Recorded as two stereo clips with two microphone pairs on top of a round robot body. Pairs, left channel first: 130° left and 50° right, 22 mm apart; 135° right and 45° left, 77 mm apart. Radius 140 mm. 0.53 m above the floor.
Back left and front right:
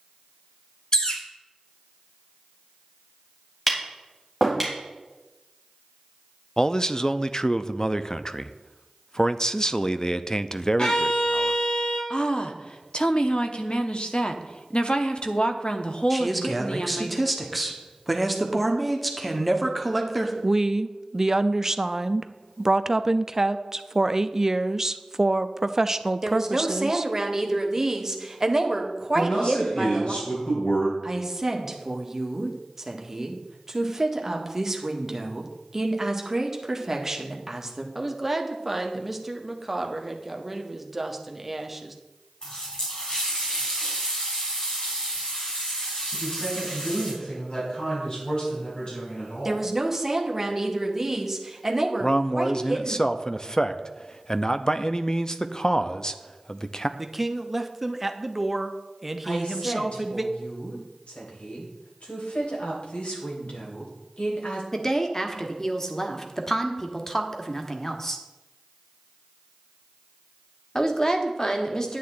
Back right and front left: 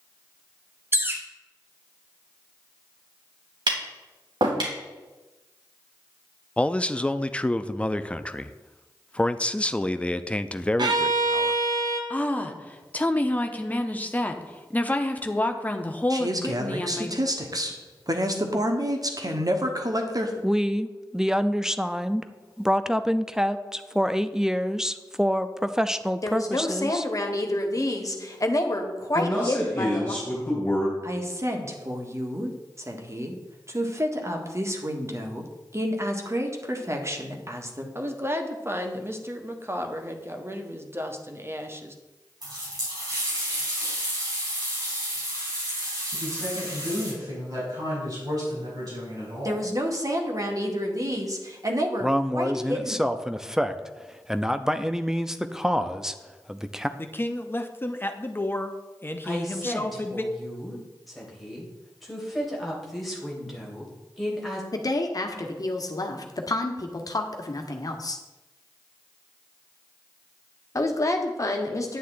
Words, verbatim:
All this is only true of the mother country, for in Sicily they attained to very great power. Ah, tell me how I can manage that, and if I have to walk around the whole of Italy on my... She is gathering statistics, but as the barmaids can never collect their... We, the undersigned, brought up and kept for eight years for professional there purposes. There was no sand around either of these, and they were quite hidden by the is with the word. I sent for you, said he, to fit up this window in as great perfection as the... I was glad to find that Mister Micawber had got rid of his dust and ashes. To be saying and doing anything of that kind is worse than never doing it at all. There was no sand around either of these, and they were Rome quite was in hidden. Itself an effect, and not by any means the cause of the cat. The king left them at the door, and he I himself admitted you, said he, to fit up this window in as... The day after the eels left, the pond people talked of nothing else. I was glad to find that Mister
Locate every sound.
0.9 s a bird: 85° left, 1.5 m
3.7 s tapping: 40° left, 3 m
6.6 s a man speaking: 170° left, 0.6 m
10.8 s a violin: 75° left, 0.6 m
12.1 s a woman speaking: 160° left, 1.0 m
16.1 s a man speaking: 30° left, 1.6 m
20.4 s a woman speaking: 35° right, 0.7 m
26.2 s a woman speaking: 110° right, 1.7 m
29.1 s a man speaking: 155° left, 4.5 m
31.0 s a woman speaking: 5° left, 1.8 m
38.0 s a woman speaking: 10° left, 1.5 m
42.4 s a running tap: 75° left, 4 m
46.1 s a woman speaking: 80° left, 5 m
49.5 s a woman speaking: 15° left, 2 m
52.0 s a man speaking: 120° left, 0.8 m
57.0 s a man speaking: 115° right, 1.1 m
59.2 s a woman speaking: 135° left, 3.5 m
64.7 s a woman speaking: 165° right, 1.4 m
70.8 s a woman speaking: 175° right, 1.6 m